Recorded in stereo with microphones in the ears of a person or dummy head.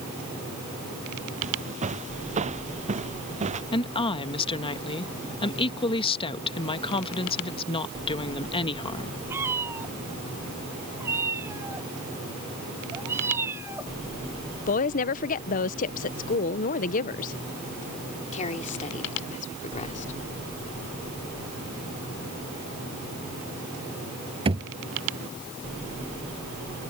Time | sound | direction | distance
1.4 | footsteps | 35° right (ahead or behind) | ?
3.7 | a woman speaking | 30° left (ahead or behind) | ?
9.3 | a cat meowing | 15° right (ahead or behind) | ?
14.7 | a woman speaking | 40° left (ahead or behind) | ?
18.3 | a woman speaking | 35° left (ahead or behind) | ?
24.4 | a thud | 25° right (ahead or behind) | ?